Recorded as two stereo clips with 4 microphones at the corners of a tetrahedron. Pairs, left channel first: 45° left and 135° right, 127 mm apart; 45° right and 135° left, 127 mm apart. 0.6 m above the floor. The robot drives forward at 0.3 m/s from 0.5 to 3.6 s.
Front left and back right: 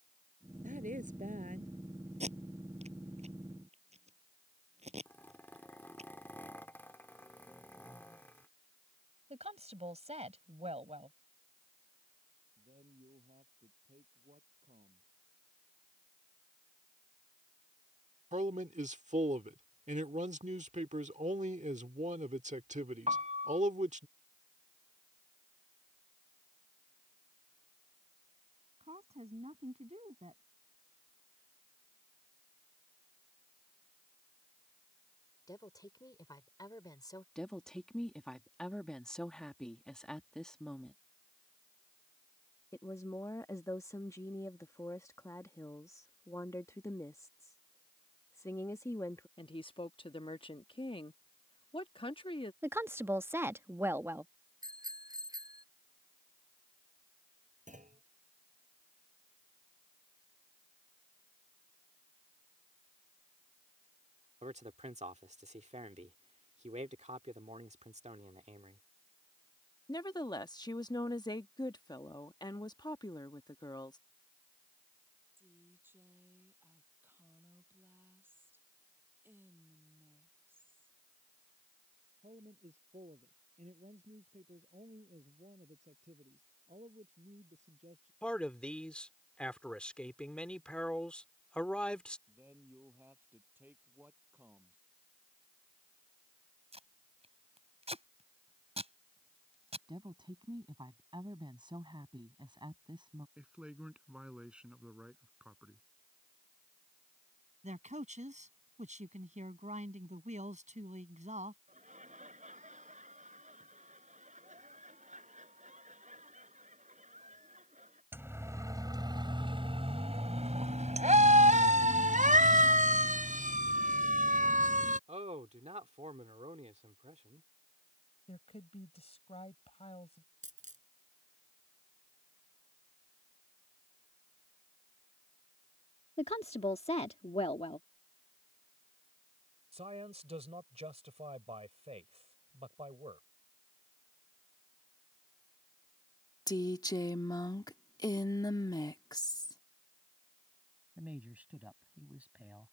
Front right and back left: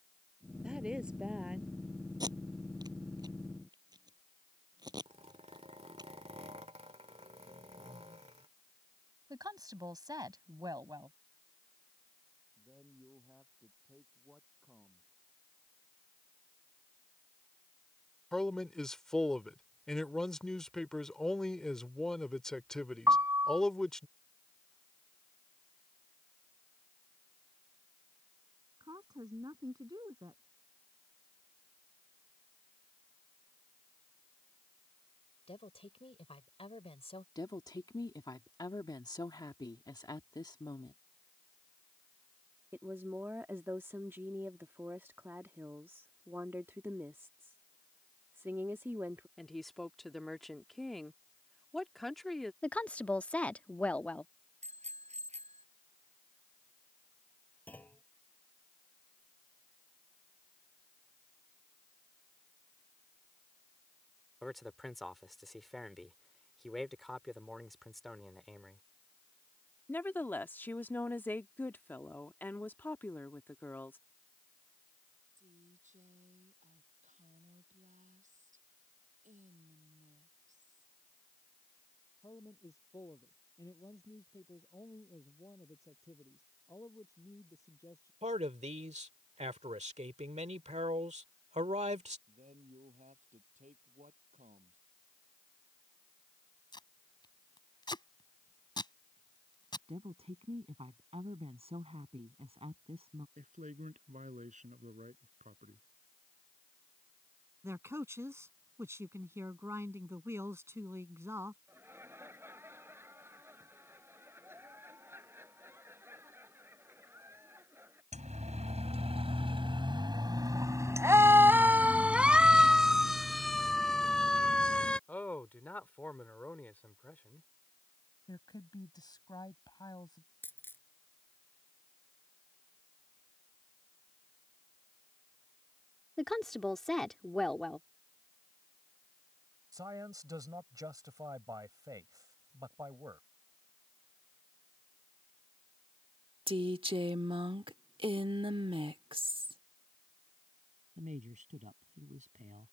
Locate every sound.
0.6 s a woman speaking: 140° right
2.2 s tape being pulled: 165° right
5.0 s a zipper: 120° left
9.3 s a woman speaking: 165° right
12.6 s a man speaking: 135° right
18.3 s a man speaking: 130° right
23.1 s a piano: 160° right
28.8 s a woman speaking: 170° right
35.5 s a woman speaking: 10° right
37.4 s a woman speaking: 35° right
42.7 s a woman speaking: 85° left
49.4 s a woman speaking: 45° left
52.6 s a woman speaking: 100° right
54.6 s a bicycle bell: 165° left
57.7 s a clunk: 120° right
64.4 s a man speaking: 135° right
69.9 s a woman speaking: 15° left
75.4 s a woman speaking: 150° left
82.2 s a man speaking: 110° right
88.2 s a man speaking: 125° left
92.3 s a man speaking: 150° left
96.7 s tape being pulled: 100° right
99.9 s a woman speaking: 175° left
103.4 s a man speaking: 145° left
107.6 s a man speaking: 155° right
111.7 s laughter: 155° right
118.1 s a siren: 155° left; by 125.0 s 125° right
125.1 s a man speaking: 120° right
128.3 s a woman speaking: 10° left
130.4 s a dropped coin: 120° right
136.2 s a woman speaking: 40° left
139.7 s a man speaking: 165° right
146.5 s a woman speaking: 100° left
151.0 s a man speaking: 145° left